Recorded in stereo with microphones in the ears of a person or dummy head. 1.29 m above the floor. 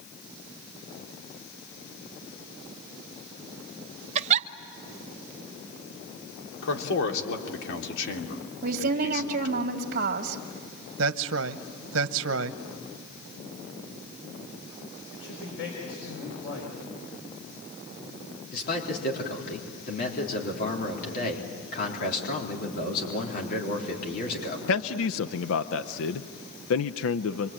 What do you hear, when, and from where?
4.2 s a giggle: 35° right (ahead or behind), 0.8 m
6.6 s a man speaking: 70° left (ahead or behind), 3 m
8.6 s a woman speaking: 50° right (ahead or behind), 2.0 m
11.0 s a man speaking: 70° right (ahead or behind), 1.1 m
15.1 s a man speaking: 70° left (ahead or behind), 5.5 m
18.5 s a man speaking: 50° left (ahead or behind), 4 m
24.7 s a man speaking: 75° left (ahead or behind), 0.8 m